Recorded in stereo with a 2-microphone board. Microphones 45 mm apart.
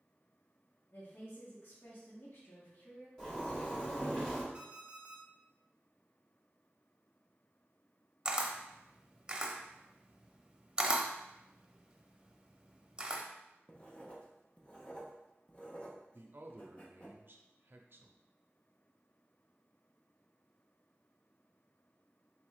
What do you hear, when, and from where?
0.9 s a woman speaking: 60° left (ahead or behind), 1.6 m
3.2 s a zipper: 15° left (ahead or behind), 2 m
4.5 s an alarm clock: 25° right (ahead or behind), 1.1 m
8.2 s a camera shutter: 20° right (ahead or behind), 0.6 m
13.7 s writing: 25° left (ahead or behind), 0.7 m
16.1 s a man speaking: 55° right (ahead or behind), 0.6 m